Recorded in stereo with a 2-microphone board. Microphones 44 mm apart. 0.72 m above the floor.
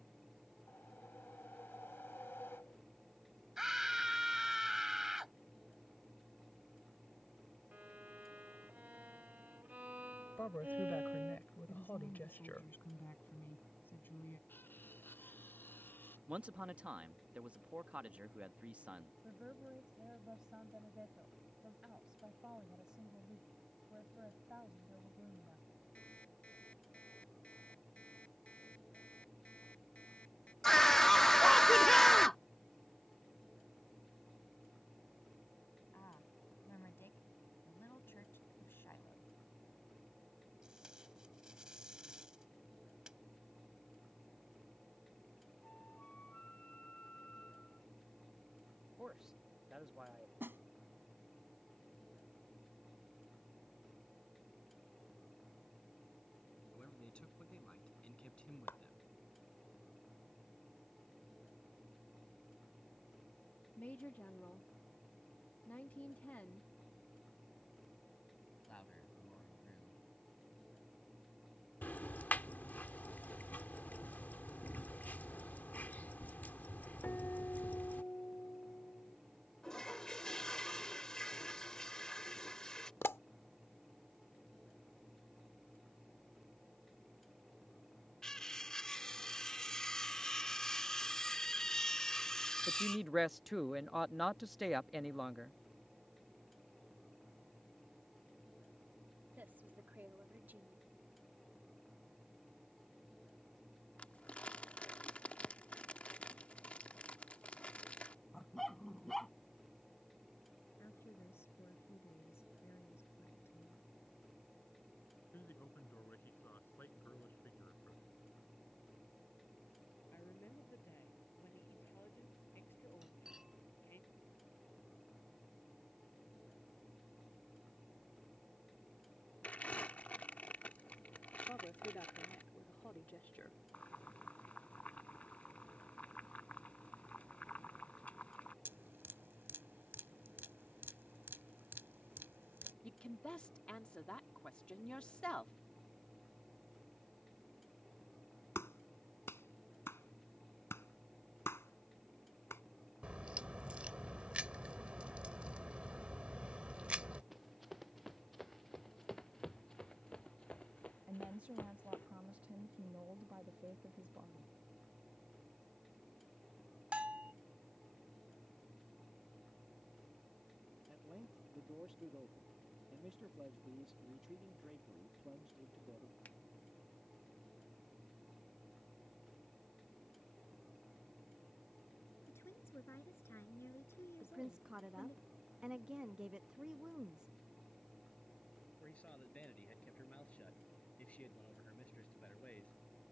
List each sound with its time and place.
0.7 s a whoosh: 65° left (ahead or behind)
3.6 s a scream: 10° right (ahead or behind)
7.7 s a violin: 45° right (ahead or behind)
10.4 s a woman speaking: 45° left (ahead or behind)
11.7 s a woman speaking: 55° left (ahead or behind)
14.5 s cutlery clinking: 55° left (ahead or behind)
16.3 s a man speaking: 35° right (ahead or behind)
19.2 s a woman speaking: 15° right (ahead or behind)
25.9 s an alarm clock: 30° left (ahead or behind)
30.6 s a scream: 10° left (ahead or behind)
35.9 s a woman speaking: 70° left (ahead or behind)
40.6 s tape being pulled: 20° right (ahead or behind)
45.6 s a flute: 35° left (ahead or behind)
49.0 s a man speaking: 15° right (ahead or behind)
50.4 s a snare drum: 60° right (ahead or behind)
56.7 s a man speaking: 25° left (ahead or behind)
58.7 s a clap: 75° left (ahead or behind)
63.8 s a woman speaking: 40° left (ahead or behind)
68.7 s a man speaking: 30° left (ahead or behind)
71.8 s ticking: 50° left (ahead or behind)
77.0 s a guitar: 55° left (ahead or behind)
79.6 s a toilet flushing: 20° left (ahead or behind)
83.0 s a pop: 85° left
88.2 s cutlery clinking: 15° left (ahead or behind)
92.7 s a woman speaking: centre (ahead or behind)
99.4 s a woman speaking: 50° right (ahead or behind)
104.0 s crumpling: 30° left (ahead or behind)
108.3 s a dog barking: 10° left (ahead or behind)
110.8 s a woman speaking: 85° left
115.3 s a man speaking: 55° left (ahead or behind)
120.1 s a woman speaking: 65° left (ahead or behind)
123.0 s cutlery clinking: 10° right (ahead or behind)
129.4 s crumpling: 35° left (ahead or behind)
131.5 s a woman speaking: 40° left (ahead or behind)
133.7 s boiling: 35° left (ahead or behind)
138.7 s dripping: 60° right (ahead or behind)
142.8 s a woman speaking: 25° left (ahead or behind)
148.6 s a clap: 85° left
153.0 s a crack: 30° right (ahead or behind)
157.3 s running footsteps: 5° right (ahead or behind); by 162.1 s 50° left (ahead or behind)
161.1 s a woman speaking: 40° right (ahead or behind)
166.9 s a bell: 30° right (ahead or behind)
170.9 s a man speaking: 10° right (ahead or behind)
176.2 s a finger snap: 40° left (ahead or behind)
182.3 s a woman speaking: 85° left
184.2 s a woman speaking: 25° right (ahead or behind)
188.8 s a man speaking: 30° left (ahead or behind)